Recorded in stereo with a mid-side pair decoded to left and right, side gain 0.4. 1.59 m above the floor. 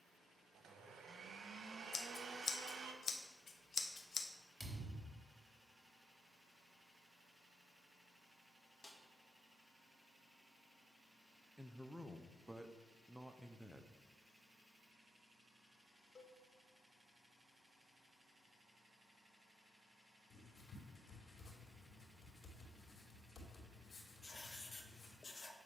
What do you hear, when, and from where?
0.6 s a blender: 60° right, 1.5 m
1.9 s scissors: 45° left, 1.1 m
4.6 s a thud: 5° right, 3.5 m
8.8 s a snare drum: 20° left, 1.8 m
11.6 s a man speaking: 5° right, 1.0 m
16.1 s a cowbell: 40° left, 1.2 m
20.3 s writing: 50° left, 3 m
24.2 s writing: 30° left, 1.3 m